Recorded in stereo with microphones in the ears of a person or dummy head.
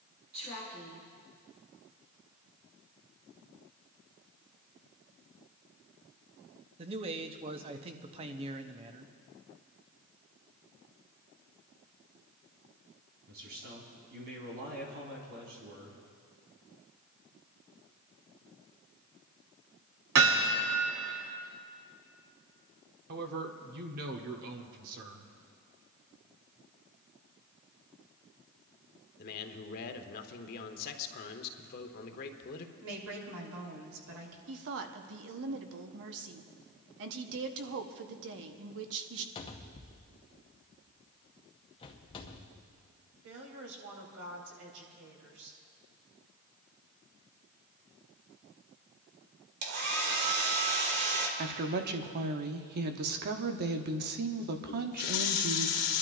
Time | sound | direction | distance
0.3 | a woman speaking | 50° right (ahead or behind) | 5.5 m
6.8 | a man speaking | 30° right (ahead or behind) | 0.9 m
13.3 | a man speaking | 55° right (ahead or behind) | 4 m
20.1 | hammering | 80° right | 5.5 m
23.1 | a man speaking | 50° right (ahead or behind) | 1.0 m
29.2 | a man speaking | 55° left (ahead or behind) | 1.1 m
32.8 | a woman speaking | 75° right (ahead or behind) | 3.5 m
34.5 | a woman speaking | 65° right (ahead or behind) | 1.1 m
39.4 | a cupboard door | 35° left (ahead or behind) | 1.0 m
43.2 | a woman speaking | 85° right | 3.5 m
49.6 | a hair dryer | 60° right (ahead or behind) | 1.8 m
51.4 | a woman speaking | 55° right (ahead or behind) | 1.0 m
54.7 | a running tap | 65° left (ahead or behind) | 1.8 m